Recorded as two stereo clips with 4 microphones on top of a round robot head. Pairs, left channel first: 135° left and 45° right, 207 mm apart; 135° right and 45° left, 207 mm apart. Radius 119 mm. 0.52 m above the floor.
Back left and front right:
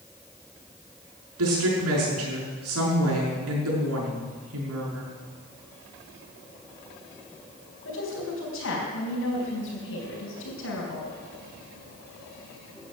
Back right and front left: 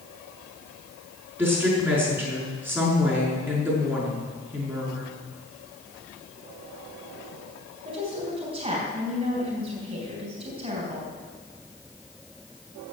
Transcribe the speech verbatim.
District messenger, some way in the morning, he murmured. But just a little chat, and we know it comes from haters. It's too terrible.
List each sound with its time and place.
1.4 s a woman speaking: 35° right, 6 m
7.8 s a woman speaking: 110° left, 4 m